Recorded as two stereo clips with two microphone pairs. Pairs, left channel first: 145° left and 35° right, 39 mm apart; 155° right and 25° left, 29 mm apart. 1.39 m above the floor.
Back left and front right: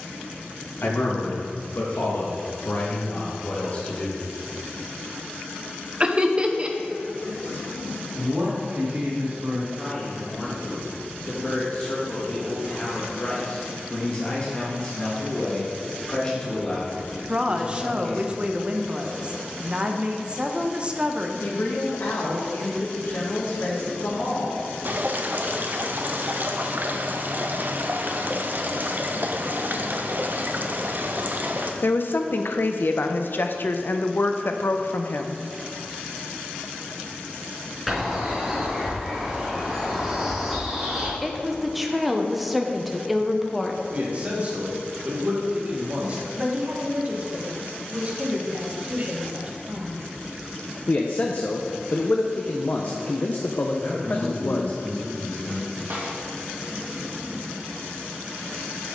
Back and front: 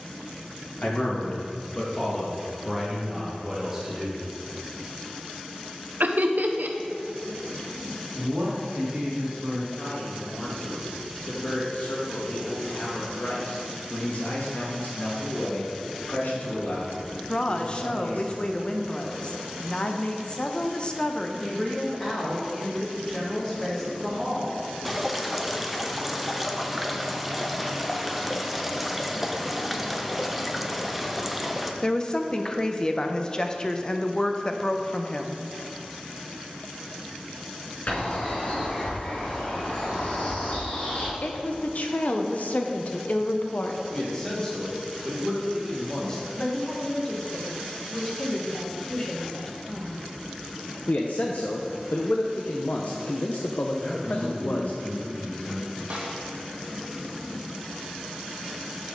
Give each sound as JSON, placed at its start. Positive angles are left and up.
{"t": 0.8, "sound": "a man speaking", "azimuth_deg": 160, "distance_m": 1.9}
{"t": 6.0, "sound": "laughter", "azimuth_deg": 30, "distance_m": 0.6}
{"t": 8.2, "sound": "a man speaking", "azimuth_deg": -5, "distance_m": 1.8}
{"t": 9.8, "sound": "a man speaking", "azimuth_deg": -150, "distance_m": 2.5}
{"t": 13.9, "sound": "a man speaking", "azimuth_deg": -150, "distance_m": 2.5}
{"t": 17.3, "sound": "a woman speaking", "azimuth_deg": -95, "distance_m": 0.7}
{"t": 21.4, "sound": "a woman speaking", "azimuth_deg": 130, "distance_m": 1.9}
{"t": 24.9, "sound": "dripping", "azimuth_deg": -60, "distance_m": 0.6}
{"t": 31.8, "sound": "a woman speaking", "azimuth_deg": 140, "distance_m": 0.5}
{"t": 37.9, "sound": "a bird", "azimuth_deg": -120, "distance_m": 3.0}
{"t": 41.2, "sound": "a woman speaking", "azimuth_deg": -120, "distance_m": 0.7}
{"t": 43.9, "sound": "a man speaking", "azimuth_deg": -85, "distance_m": 1.8}
{"t": 46.4, "sound": "a woman speaking", "azimuth_deg": -90, "distance_m": 1.4}
{"t": 50.9, "sound": "a man speaking", "azimuth_deg": -175, "distance_m": 0.6}
{"t": 53.8, "sound": "a man speaking", "azimuth_deg": 160, "distance_m": 2.5}
{"t": 55.9, "sound": "a snare drum", "azimuth_deg": -10, "distance_m": 1.8}